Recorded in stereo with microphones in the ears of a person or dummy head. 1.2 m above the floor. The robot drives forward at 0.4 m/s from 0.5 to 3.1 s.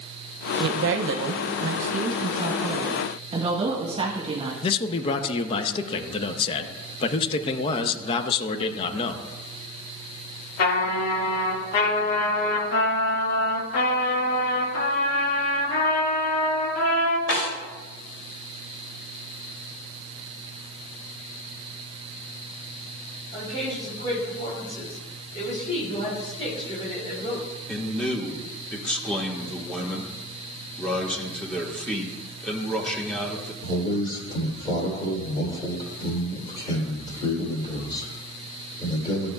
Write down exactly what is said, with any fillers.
very little, and excused himself away. And although it was Saturday night... This will be brought to you by Stickling, the note said. But who Stickling was, Vavasour did not know. On occasions of great performances, it was he who had the stakes driven in and wrote. "Anew," exclaimed the women, rising to their feet and rushing out of the... Always the methodical, muffled boom of cannon through the windows, and again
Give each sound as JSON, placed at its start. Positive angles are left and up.
{"t": 0.6, "sound": "a woman speaking", "side_deg": -80, "distance_m": 0.6}
{"t": 4.6, "sound": "a man speaking", "side_deg": 30, "distance_m": 0.6}
{"t": 10.6, "sound": "a trumpet", "side_deg": 60, "distance_m": 1.9}
{"t": 17.3, "sound": "a snare drum", "side_deg": 70, "distance_m": 3.0}
{"t": 23.3, "sound": "a woman speaking", "side_deg": 40, "distance_m": 3.5}
{"t": 27.7, "sound": "a man speaking", "side_deg": 5, "distance_m": 1.4}
{"t": 33.6, "sound": "a man speaking", "side_deg": 35, "distance_m": 3.0}